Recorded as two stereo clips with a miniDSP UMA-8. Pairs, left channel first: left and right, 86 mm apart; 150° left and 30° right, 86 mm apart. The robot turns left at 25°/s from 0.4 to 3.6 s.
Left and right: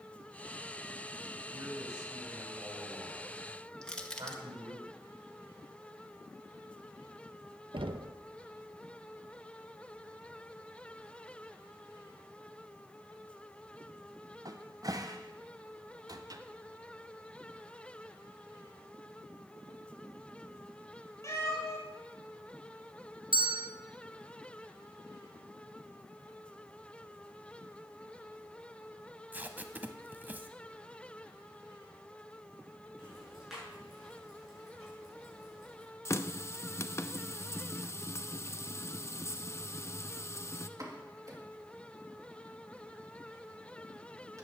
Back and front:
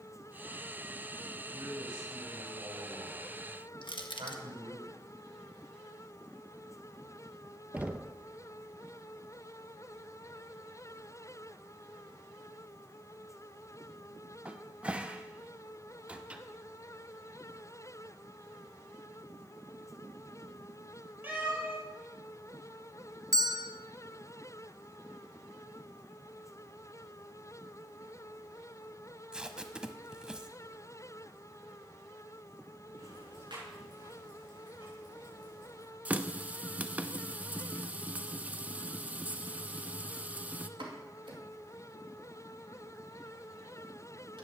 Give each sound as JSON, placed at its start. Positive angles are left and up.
{"t": 1.5, "sound": "a man speaking", "azimuth_deg": 5, "distance_m": 7.5}
{"t": 3.8, "sound": "crushing", "azimuth_deg": 170, "distance_m": 1.2}
{"t": 7.7, "sound": "knocking", "azimuth_deg": -105, "distance_m": 0.8}
{"t": 14.4, "sound": "a cupboard door", "azimuth_deg": -100, "distance_m": 0.9}
{"t": 21.2, "sound": "a cat meowing", "azimuth_deg": 35, "distance_m": 3.5}
{"t": 23.3, "sound": "a bell", "azimuth_deg": -75, "distance_m": 0.9}
{"t": 29.3, "sound": "tape being pulled", "azimuth_deg": -95, "distance_m": 1.0}
{"t": 33.0, "sound": "ticking", "azimuth_deg": 0, "distance_m": 7.5}
{"t": 36.0, "sound": "a running tap", "azimuth_deg": 40, "distance_m": 0.6}
{"t": 40.8, "sound": "a pop", "azimuth_deg": -40, "distance_m": 2.5}